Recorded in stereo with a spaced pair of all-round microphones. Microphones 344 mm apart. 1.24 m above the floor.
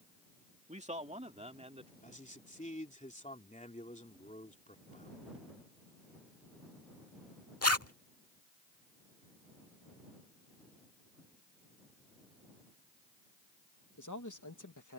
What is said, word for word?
We saw one of them, and the... As he succeeds, his somnambulism grows profound. Does all this unsympathetic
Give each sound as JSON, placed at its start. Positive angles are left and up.
{"t": 0.7, "sound": "a man speaking", "side_deg": -20}
{"t": 2.0, "sound": "a man speaking", "side_deg": 20}
{"t": 7.6, "sound": "a zipper", "side_deg": 45}
{"t": 14.0, "sound": "a man speaking", "side_deg": 60}